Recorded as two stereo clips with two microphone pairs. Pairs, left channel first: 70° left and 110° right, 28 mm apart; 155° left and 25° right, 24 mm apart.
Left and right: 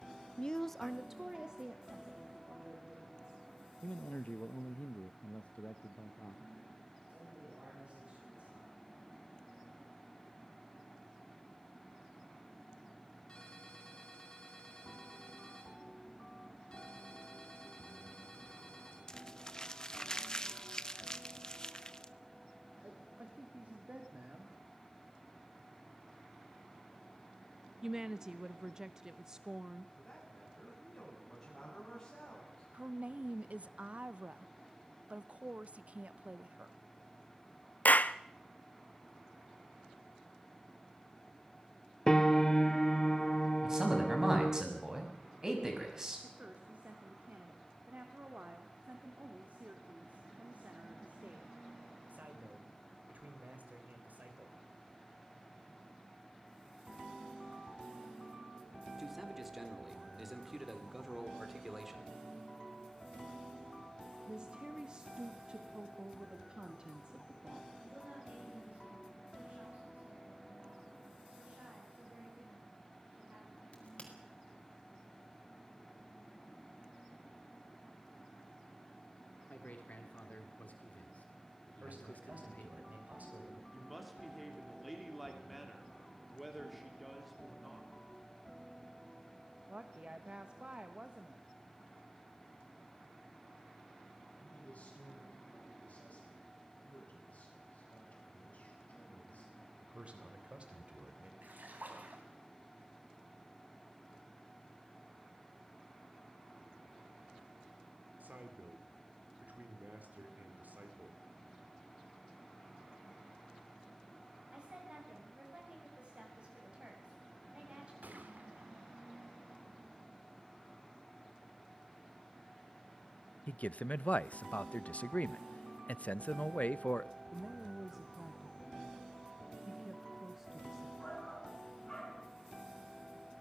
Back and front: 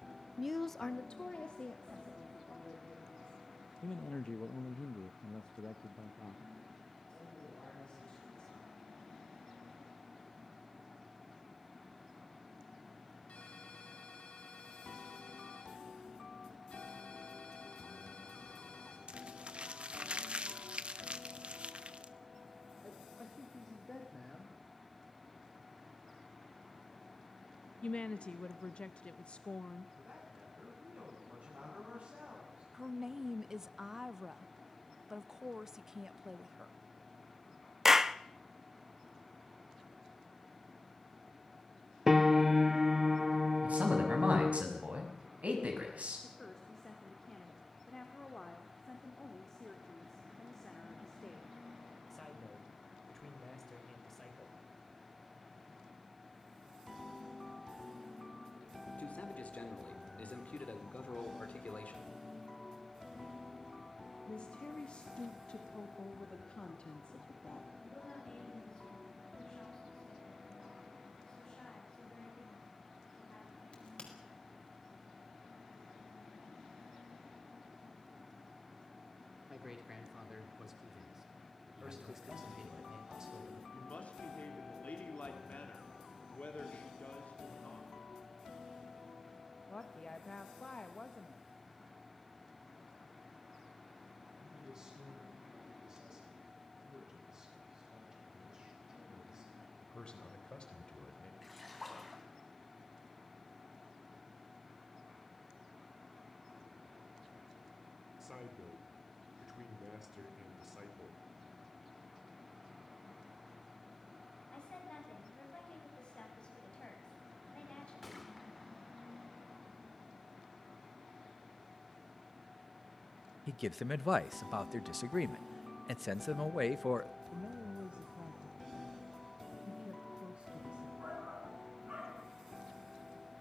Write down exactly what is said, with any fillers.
Mules are notoriously excessive. Human energy will only hinder unless directed by God. Humanity would have rejected it with scorn. For that matter, we don't know much about her ourselves. Her name is Ira, but of course you can't play with her. Some of them are mine, said the boy. Ain't they, Grace? At first we sent them to Canada, but after a while, sent them only to Syracuse, in the center of the state. Side note, between master and disciple. To savages generally is imputed a guttural articulation. Miss Terry stooped to poke over the contents of the bottle. My great-grandfather was convinced. First was convinced. You must behave in a ladylike manner, whether she does or not. Lucky I passed by, wasn't it? He is sworn to be possessing virgins, a person unaccustomed to it. Side note, between master and disciple. I said nothing, reflecting that the stuff was for the Turks. They naturally. He gives them advice about their disagreement and sends them away for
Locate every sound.
0.4 s a woman speaking: 45° left, 1.0 m; by 3.4 s 165° right, 4.5 m
3.8 s a man speaking: 105° left, 0.7 m
7.1 s a man speaking: 155° right, 7 m
13.3 s a ringtone: 130° left, 5 m
19.1 s crumpling: 5° left, 0.9 m
22.8 s a man speaking: 135° right, 2.5 m
27.8 s a woman speaking: 175° right, 0.6 m
30.0 s a man speaking: 5° right, 7 m
32.7 s a woman speaking: 90° right, 0.7 m
37.9 s a clap: 50° left, 0.8 m
42.1 s a piano: 35° left, 0.6 m
43.6 s a man speaking: 40° right, 6 m
46.2 s a woman speaking: 130° right, 2 m
52.1 s a man speaking: 125° right, 4 m
59.0 s a man speaking: 170° left, 3 m
64.3 s a woman speaking: 165° right, 1.6 m
67.8 s a woman speaking: 145° right, 6.5 m
73.7 s a crack: 115° left, 4.5 m
79.5 s a man speaking: 50° left, 3.5 m
81.7 s a man speaking: 85° right, 5.5 m
83.7 s a woman speaking: 160° left, 3 m
89.7 s a woman speaking: 155° right, 1.2 m
94.4 s a man speaking: 25° left, 6 m
99.8 s a man speaking: 155° right, 3.5 m
101.4 s a splash: 115° right, 3.5 m
108.2 s a man speaking: 105° right, 3.5 m
114.5 s a woman speaking: 160° right, 7.5 m
118.0 s a gunshot: 115° right, 1.9 m
123.5 s a man speaking: 60° left, 0.5 m
127.3 s a woman speaking: 30° right, 1.1 m
131.0 s a shout: straight ahead, 8.5 m